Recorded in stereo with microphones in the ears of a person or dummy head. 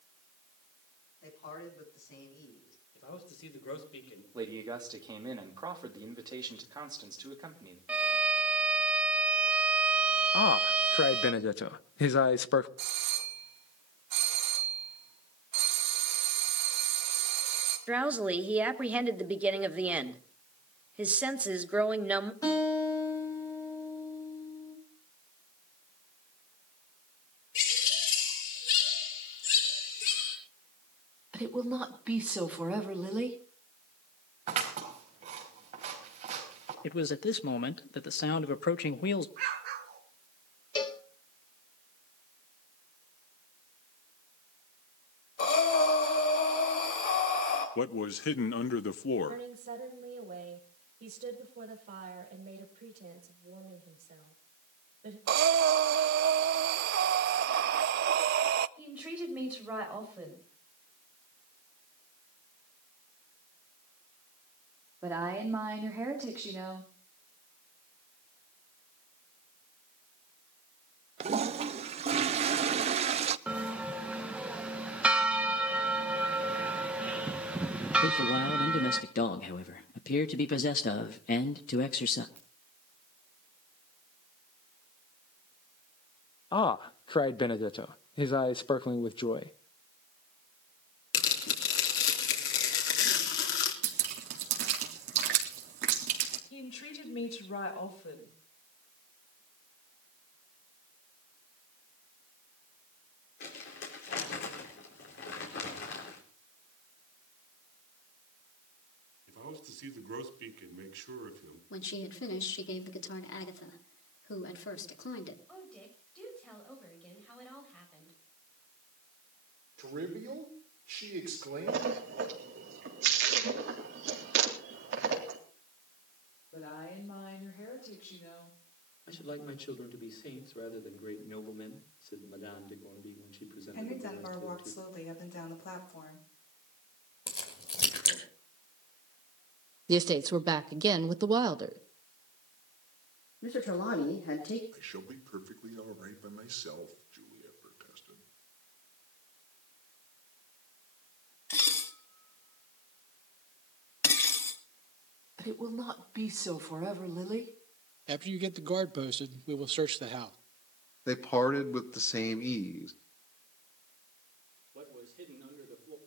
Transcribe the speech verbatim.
They parted with the same ease. If I was to see the Grosbeacon... Lady Augusta came in and proffered the invitation to Constance to accompany them. Ah, cried Benedetto. His eyes sparkled. Drowsily, he apprehended the beginning of the end. His senses growing numb... But it will not be so forever, Lily. It was at this moment that the sound of approaching wheels... What was hidden under the floor? Turning suddenly away, he stood before the fire and made a pretense of warming himself. But he entreated me to write often. But I and mine are heretics, you know. Both the wild and domestic dog, however, appear to be possessed of and to exercise. Ah, cried Benedetto, his eyes sparkling with joy. He entreated me to write often. To see the Grosbeacon, make sure of him. When she had finished, she gave the guitar to Agatha, who at first declined it. Oh, Dick, do tell over again how it all happened. Trivial? She exclaimed. But I and mine are heretics, you know. I should like my children to be saints rather than great noblemen, said Madame de Gondy when she presented. Henry Dunbar walked slowly up and down the platform. The estates were back again with the Wilder. Mister Trelawney had taken... I shall be perfectly all right by myself, Julia protested. But it will not be so forever, Lily. After you get the guard posted, we will search the house. They parted with the same ease. What was hidden under the floor?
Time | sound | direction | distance
1.2 | a man speaking | 60° left (ahead or behind) | 9 m
3.0 | a man speaking | 85° left | 5 m
4.3 | a man speaking | 20° right (ahead or behind) | 3 m
7.9 | a violin | 5° right (ahead or behind) | 1.0 m
10.3 | a man speaking | 75° left (ahead or behind) | 0.7 m
12.8 | a doorbell | 60° right (ahead or behind) | 3 m
17.9 | a woman speaking | 5° right (ahead or behind) | 1.6 m
22.4 | a guitar | 20° left (ahead or behind) | 6 m
27.6 | a bird | 75° left (ahead or behind) | 7.5 m
31.3 | a woman speaking | 5° right (ahead or behind) | 2.5 m
34.5 | scissors | 40° right (ahead or behind) | 5 m
36.8 | a man speaking | 60° left (ahead or behind) | 0.7 m
39.4 | an explosion | 60° right (ahead or behind) | 2.5 m
40.8 | a cowbell | 30° left (ahead or behind) | 1.6 m
45.4 | breathing | 55° left (ahead or behind) | 3.5 m
47.8 | a man speaking | 65° left (ahead or behind) | 0.7 m
49.3 | a woman speaking | 50° right (ahead or behind) | 4.5 m
55.3 | breathing | 65° right (ahead or behind) | 0.6 m
58.8 | a woman speaking | 10° right (ahead or behind) | 6 m
65.0 | a woman speaking | 15° right (ahead or behind) | 2.5 m
71.2 | a toilet flushing | 35° right (ahead or behind) | 0.6 m
73.5 | a bell | 5° right (ahead or behind) | 1.3 m
78.0 | a man speaking | 50° left (ahead or behind) | 0.8 m
82.3 | a ringtone | 10° left (ahead or behind) | 5 m
86.5 | a man speaking | 25° left (ahead or behind) | 0.5 m
91.1 | tearing paper | 80° left | 3.5 m
93.8 | dripping | 60° right (ahead or behind) | 3.5 m
96.5 | a woman speaking | 85° left | 7.5 m
103.4 | crumpling | 65° left (ahead or behind) | 4.5 m
109.3 | a man speaking | 75° right (ahead or behind) | 4 m
111.7 | a woman speaking | 80° left | 3 m
115.5 | a woman speaking | 5° left (ahead or behind) | 7 m
119.8 | a man speaking | 55° right (ahead or behind) | 5.5 m
121.7 | a splash | 60° right (ahead or behind) | 3.5 m
126.5 | a woman speaking | 65° left (ahead or behind) | 4.5 m
129.1 | a man speaking | 55° left (ahead or behind) | 3 m
133.7 | a woman speaking | 60° left (ahead or behind) | 7.5 m
137.3 | a crack | 40° left (ahead or behind) | 2.0 m
139.9 | a woman speaking | 25° right (ahead or behind) | 0.6 m
143.4 | a man speaking | 75° left (ahead or behind) | 2.5 m
144.7 | a man speaking | 85° right | 3 m
151.5 | dishes clattering | 15° left (ahead or behind) | 1.0 m
155.4 | a woman speaking | 20° right (ahead or behind) | 2 m
158.1 | a man speaking | 30° right (ahead or behind) | 0.6 m
161.1 | a man speaking | 20° left (ahead or behind) | 0.9 m
164.7 | a man speaking | 55° right (ahead or behind) | 5 m